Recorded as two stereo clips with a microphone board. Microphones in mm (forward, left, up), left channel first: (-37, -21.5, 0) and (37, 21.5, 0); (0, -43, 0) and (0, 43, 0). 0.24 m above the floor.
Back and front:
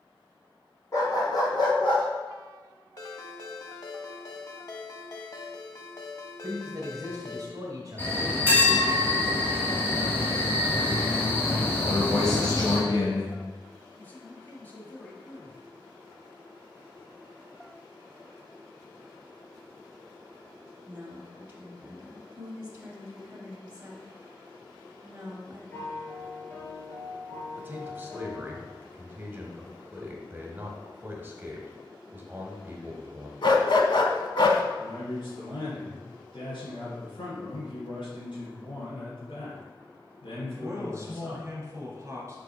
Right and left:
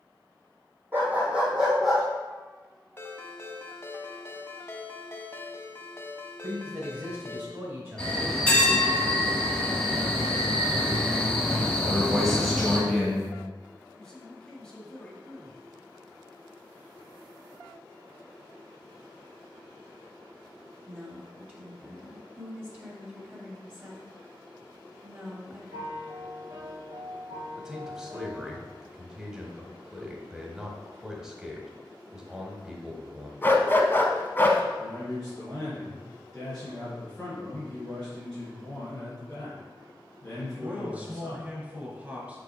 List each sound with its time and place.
0.9 s a dog barking: 155° left, 2.5 m; by 2.0 s straight behind, 3 m
3.0 s a ringtone: 135° right, 0.7 m
6.4 s a man speaking: 40° left, 1.1 m
8.0 s a bell: 155° right, 1.6 m
11.8 s a man speaking: straight behind, 2.5 m
14.0 s a man speaking: 160° right, 1.5 m
20.9 s a woman speaking: 55° left, 1.0 m
25.7 s a piano: 140° left, 1.8 m
27.6 s a man speaking: 25° left, 1.1 m
33.4 s a dog barking: 150° right, 0.8 m
34.8 s a man speaking: 170° right, 3 m
40.6 s a man speaking: 35° left, 1.7 m